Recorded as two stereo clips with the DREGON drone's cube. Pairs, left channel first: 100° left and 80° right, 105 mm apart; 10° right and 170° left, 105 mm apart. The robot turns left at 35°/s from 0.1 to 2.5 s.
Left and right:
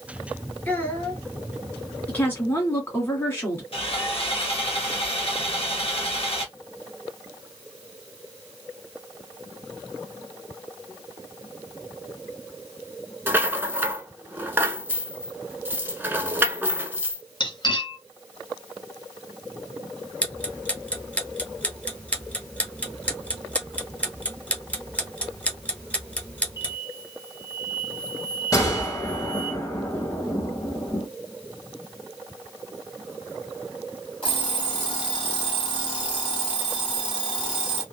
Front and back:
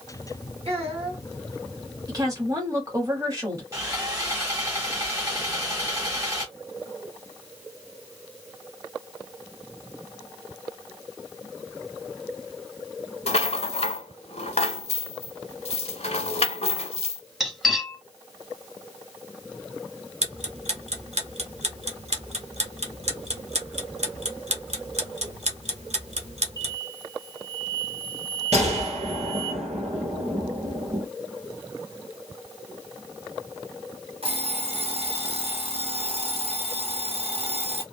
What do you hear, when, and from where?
0.7 s a child speaking: 175° left, 1.8 m; by 1.2 s 155° left, 1.8 m
2.1 s a woman speaking: 160° left, 1.5 m; by 3.6 s 145° left, 1.5 m
3.7 s sawing: 115° left, 1.7 m
13.3 s a rattle: 10° right, 0.7 m
17.4 s cutlery clinking: 80° left, 1.1 m
20.2 s ticking: 175° left, 0.9 m
26.6 s an explosion: 125° left, 2.5 m
28.5 s a gunshot: 155° left, 2 m
34.2 s an alarm clock: 140° left, 1.6 m